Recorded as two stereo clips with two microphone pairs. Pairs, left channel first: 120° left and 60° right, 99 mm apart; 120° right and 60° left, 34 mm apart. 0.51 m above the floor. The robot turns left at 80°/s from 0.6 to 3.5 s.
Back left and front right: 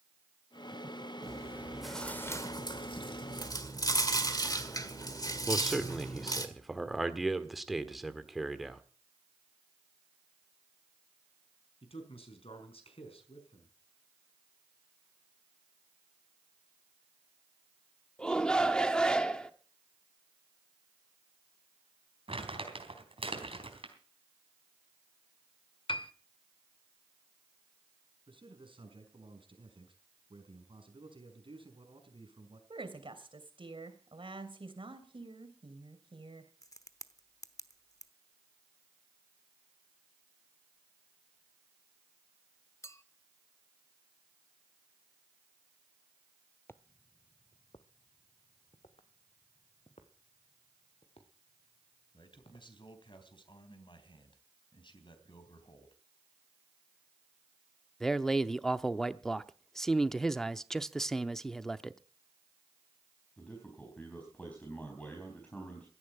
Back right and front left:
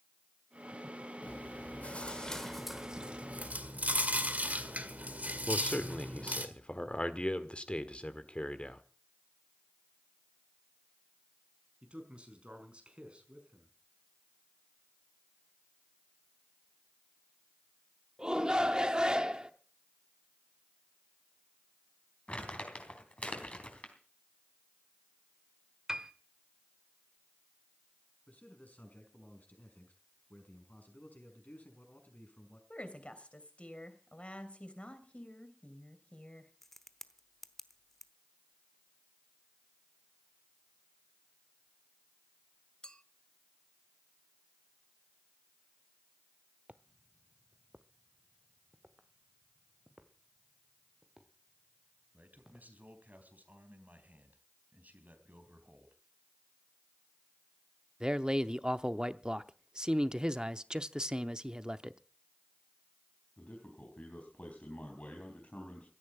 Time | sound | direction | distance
1.2 | chewing | 100° right | 1.9 m
5.5 | a man speaking | 150° right | 1.6 m
11.8 | a man speaking | 115° left | 4.5 m
18.2 | a shout | 50° left | 1.2 m
22.3 | crumpling | 70° right | 3.5 m
25.9 | a piano | 130° left | 1.0 m
28.3 | a man speaking | 90° right | 5 m
32.7 | a woman speaking | 75° right | 3 m
36.6 | a crack | 160° left | 0.9 m
42.8 | a clink | 175° left | 1.1 m
46.7 | footsteps | 60° left | 0.8 m
52.1 | a man speaking | 85° left | 3 m
58.0 | a man speaking | 40° left | 0.7 m
63.4 | a man speaking | 165° right | 4 m